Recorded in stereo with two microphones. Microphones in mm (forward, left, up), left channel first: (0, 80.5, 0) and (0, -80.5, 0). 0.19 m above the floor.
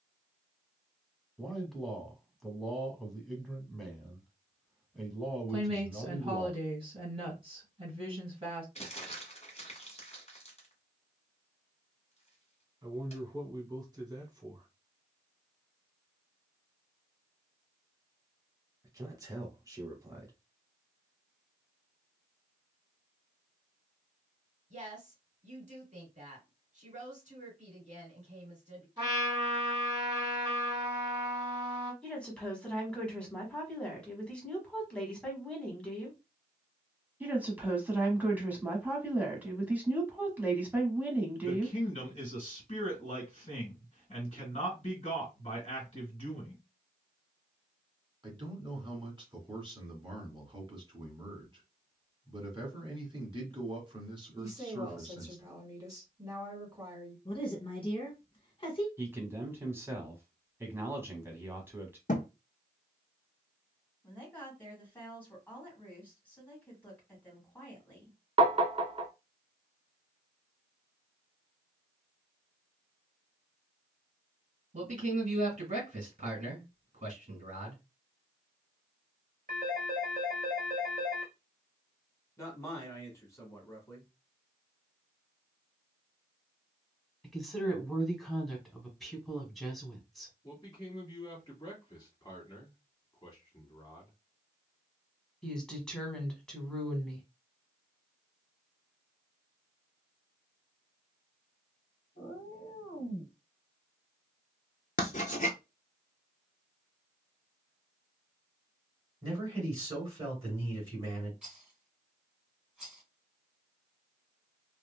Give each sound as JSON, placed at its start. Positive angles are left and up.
{"t": 1.4, "sound": "a man speaking", "side_deg": 0, "distance_m": 1.1}
{"t": 5.5, "sound": "a woman speaking", "side_deg": -35, "distance_m": 1.7}
{"t": 8.8, "sound": "crumpling", "side_deg": 45, "distance_m": 1.1}
{"t": 12.8, "sound": "a man speaking", "side_deg": -25, "distance_m": 1.2}
{"t": 18.8, "sound": "a man speaking", "side_deg": -20, "distance_m": 1.0}
{"t": 24.7, "sound": "a woman speaking", "side_deg": -50, "distance_m": 2.0}
{"t": 29.0, "sound": "a trumpet", "side_deg": -30, "distance_m": 2.0}
{"t": 32.0, "sound": "a woman speaking", "side_deg": 5, "distance_m": 1.2}
{"t": 37.2, "sound": "a woman speaking", "side_deg": -10, "distance_m": 1.1}
{"t": 41.4, "sound": "a man speaking", "side_deg": 40, "distance_m": 2.0}
{"t": 48.2, "sound": "a man speaking", "side_deg": -30, "distance_m": 1.5}
{"t": 54.4, "sound": "a woman speaking", "side_deg": -25, "distance_m": 1.8}
{"t": 57.2, "sound": "a woman speaking", "side_deg": 35, "distance_m": 1.2}
{"t": 59.0, "sound": "a man speaking", "side_deg": -15, "distance_m": 1.0}
{"t": 62.1, "sound": "a thud", "side_deg": 55, "distance_m": 0.7}
{"t": 64.0, "sound": "a woman speaking", "side_deg": 10, "distance_m": 1.5}
{"t": 68.4, "sound": "tapping", "side_deg": -40, "distance_m": 0.5}
{"t": 74.7, "sound": "a man speaking", "side_deg": -50, "distance_m": 2.0}
{"t": 79.5, "sound": "a phone ringing", "side_deg": -65, "distance_m": 1.8}
{"t": 82.4, "sound": "a man speaking", "side_deg": 20, "distance_m": 1.3}
{"t": 87.2, "sound": "a woman speaking", "side_deg": 0, "distance_m": 1.3}
{"t": 90.4, "sound": "a man speaking", "side_deg": 25, "distance_m": 1.5}
{"t": 95.4, "sound": "a woman speaking", "side_deg": 5, "distance_m": 1.0}
{"t": 102.2, "sound": "a cat meowing", "side_deg": 85, "distance_m": 1.4}
{"t": 105.0, "sound": "writing", "side_deg": 55, "distance_m": 0.6}
{"t": 109.2, "sound": "a man speaking", "side_deg": -35, "distance_m": 2.0}
{"t": 111.4, "sound": "a rattle", "side_deg": -5, "distance_m": 1.7}